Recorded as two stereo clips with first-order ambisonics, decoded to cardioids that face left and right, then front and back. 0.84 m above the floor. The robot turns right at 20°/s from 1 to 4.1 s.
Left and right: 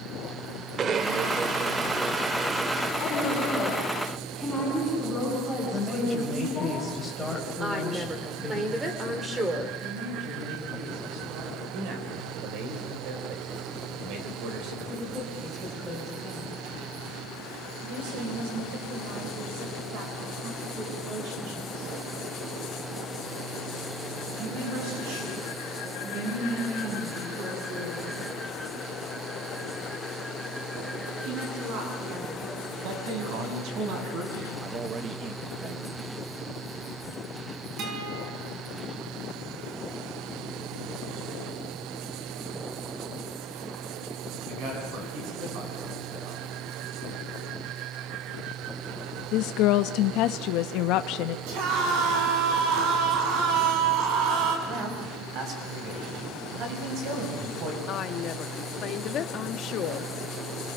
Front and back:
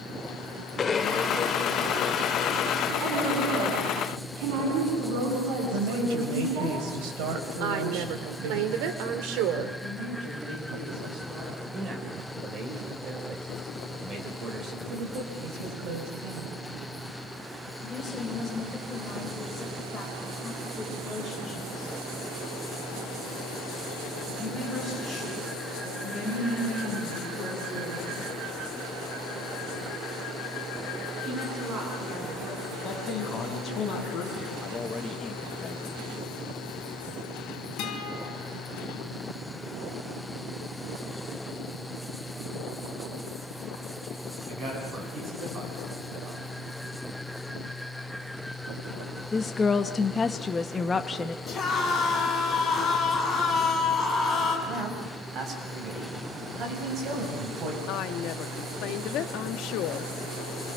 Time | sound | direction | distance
0.8 | a blender | 55° right | 0.6 m
3.0 | a woman speaking | 160° left | 7 m
5.7 | a woman speaking | straight behind | 4 m
7.6 | a woman speaking | 165° right | 2 m
9.8 | a woman speaking | 105° right | 7.5 m
11.7 | a man speaking | 115° right | 4 m
14.9 | a woman speaking | 165° right | 4 m
17.8 | a woman speaking | 85° right | 4 m
24.3 | a woman speaking | 105° right | 8 m
31.2 | a woman speaking | 120° right | 8.5 m
32.7 | a man speaking | 65° right | 5 m
34.6 | a man speaking | 60° right | 0.8 m
37.8 | a guitar | 45° right | 4.5 m
44.5 | a man speaking | 120° right | 6 m
49.3 | a woman speaking | 75° left | 0.6 m
51.5 | a scream | 80° right | 6 m
54.7 | a man speaking | 130° right | 6 m
57.9 | a woman speaking | 40° left | 1.0 m